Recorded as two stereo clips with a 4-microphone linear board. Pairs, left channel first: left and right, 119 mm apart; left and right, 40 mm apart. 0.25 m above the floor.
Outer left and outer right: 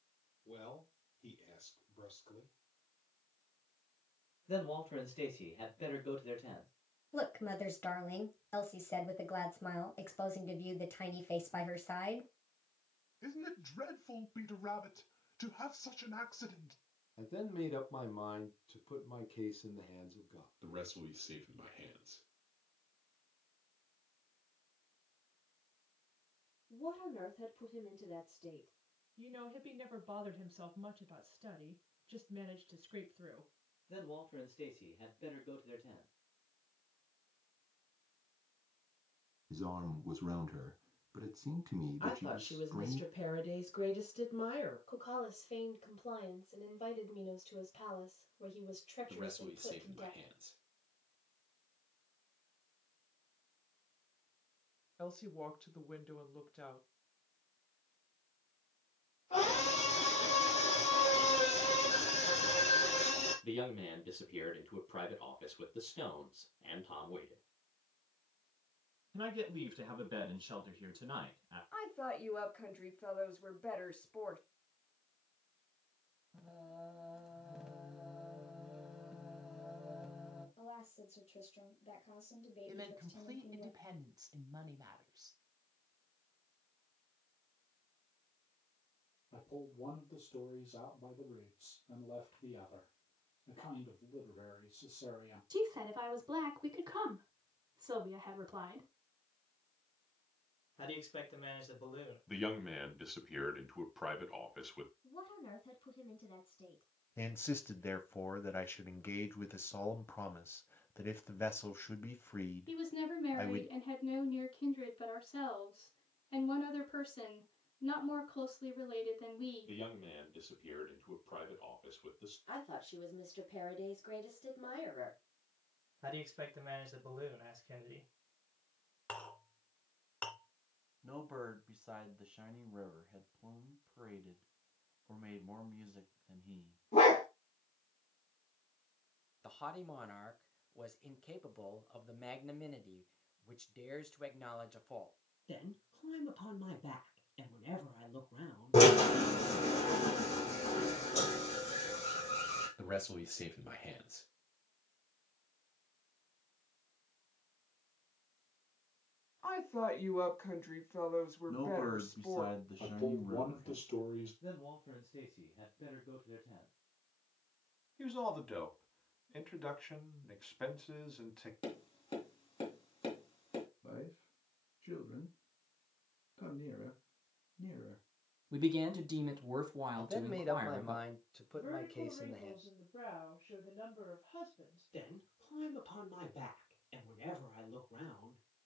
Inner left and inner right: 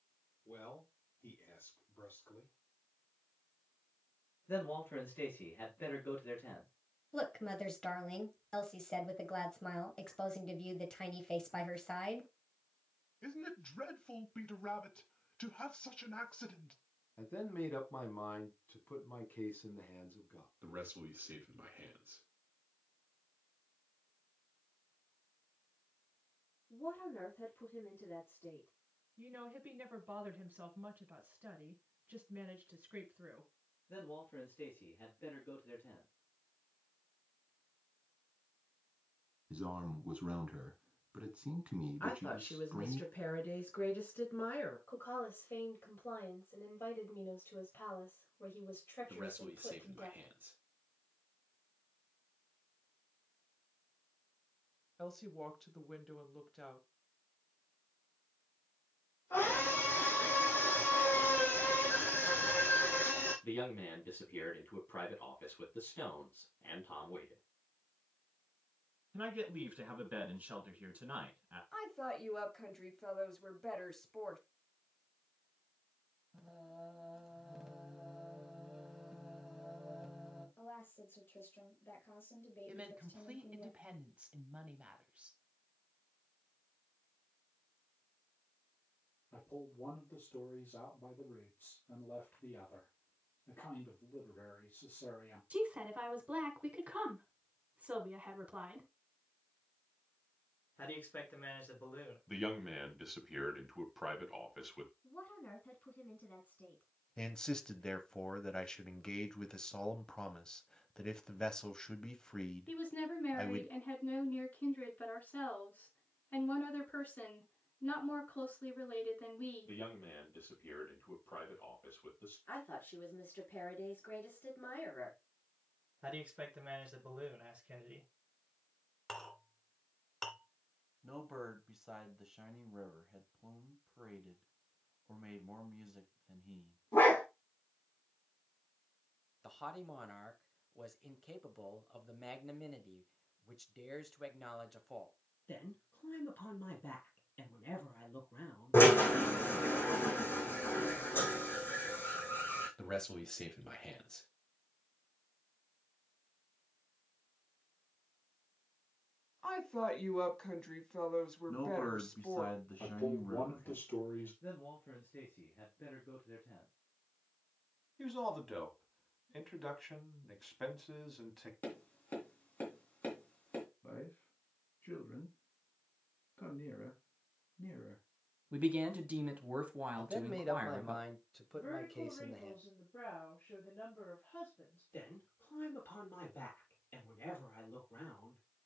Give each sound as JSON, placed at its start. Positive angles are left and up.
{"t": 0.5, "sound": "a man speaking", "side_deg": 80, "distance_m": 5.0}
{"t": 4.5, "sound": "a man speaking", "side_deg": 70, "distance_m": 4.0}
{"t": 7.1, "sound": "a woman speaking", "side_deg": 20, "distance_m": 1.5}
{"t": 13.2, "sound": "a man speaking", "side_deg": 30, "distance_m": 1.1}
{"t": 17.2, "sound": "a man speaking", "side_deg": 55, "distance_m": 1.5}
{"t": 20.6, "sound": "a man speaking", "side_deg": -60, "distance_m": 2.5}
{"t": 26.7, "sound": "a woman speaking", "side_deg": 75, "distance_m": 5.5}
{"t": 29.2, "sound": "a woman speaking", "side_deg": -55, "distance_m": 2.0}
{"t": 33.9, "sound": "a man speaking", "side_deg": 75, "distance_m": 5.0}
{"t": 39.5, "sound": "a man speaking", "side_deg": -30, "distance_m": 2.0}
{"t": 42.0, "sound": "a woman speaking", "side_deg": 65, "distance_m": 2.5}
{"t": 44.9, "sound": "a woman speaking", "side_deg": 75, "distance_m": 7.5}
{"t": 49.1, "sound": "a man speaking", "side_deg": -55, "distance_m": 2.0}
{"t": 55.0, "sound": "a woman speaking", "side_deg": 10, "distance_m": 1.3}
{"t": 59.3, "sound": "a scream", "side_deg": 80, "distance_m": 6.5}
{"t": 63.4, "sound": "a man speaking", "side_deg": 70, "distance_m": 4.5}
{"t": 69.1, "sound": "a man speaking", "side_deg": -45, "distance_m": 2.5}
{"t": 71.7, "sound": "a woman speaking", "side_deg": 10, "distance_m": 1.4}
{"t": 76.3, "sound": "singing", "side_deg": -5, "distance_m": 1.8}
{"t": 80.6, "sound": "a woman speaking", "side_deg": 75, "distance_m": 5.5}
{"t": 82.7, "sound": "a woman speaking", "side_deg": -35, "distance_m": 1.4}
{"t": 89.3, "sound": "a man speaking", "side_deg": 70, "distance_m": 4.0}
{"t": 95.5, "sound": "a woman speaking", "side_deg": -35, "distance_m": 2.0}
{"t": 100.8, "sound": "a man speaking", "side_deg": 60, "distance_m": 4.0}
{"t": 102.3, "sound": "a man speaking", "side_deg": 0, "distance_m": 1.6}
{"t": 105.0, "sound": "a woman speaking", "side_deg": 50, "distance_m": 3.5}
{"t": 107.2, "sound": "a man speaking", "side_deg": 20, "distance_m": 1.0}
{"t": 112.7, "sound": "a woman speaking", "side_deg": 55, "distance_m": 3.0}
{"t": 119.7, "sound": "a man speaking", "side_deg": 75, "distance_m": 5.5}
{"t": 122.5, "sound": "a woman speaking", "side_deg": 65, "distance_m": 4.0}
{"t": 126.0, "sound": "a man speaking", "side_deg": -40, "distance_m": 2.5}
{"t": 129.1, "sound": "a clink", "side_deg": 10, "distance_m": 1.9}
{"t": 131.0, "sound": "a man speaking", "side_deg": -10, "distance_m": 1.3}
{"t": 136.9, "sound": "a dog barking", "side_deg": 90, "distance_m": 7.0}
{"t": 139.4, "sound": "a man speaking", "side_deg": 5, "distance_m": 1.0}
{"t": 145.5, "sound": "a woman speaking", "side_deg": 65, "distance_m": 4.5}
{"t": 148.7, "sound": "a drill", "side_deg": 80, "distance_m": 6.5}
{"t": 152.8, "sound": "a man speaking", "side_deg": 20, "distance_m": 1.1}
{"t": 159.4, "sound": "a woman speaking", "side_deg": 20, "distance_m": 1.6}
{"t": 161.5, "sound": "a man speaking", "side_deg": 50, "distance_m": 3.5}
{"t": 162.8, "sound": "a man speaking", "side_deg": 70, "distance_m": 4.5}
{"t": 164.4, "sound": "a man speaking", "side_deg": 65, "distance_m": 4.5}
{"t": 168.0, "sound": "a man speaking", "side_deg": 5, "distance_m": 2.0}
{"t": 171.6, "sound": "tapping", "side_deg": 50, "distance_m": 2.5}
{"t": 173.8, "sound": "a man speaking", "side_deg": 65, "distance_m": 4.0}
{"t": 178.5, "sound": "a man speaking", "side_deg": -40, "distance_m": 1.3}
{"t": 180.0, "sound": "a man speaking", "side_deg": 5, "distance_m": 1.2}
{"t": 181.5, "sound": "a woman speaking", "side_deg": 75, "distance_m": 3.5}
{"t": 184.9, "sound": "a woman speaking", "side_deg": 75, "distance_m": 6.0}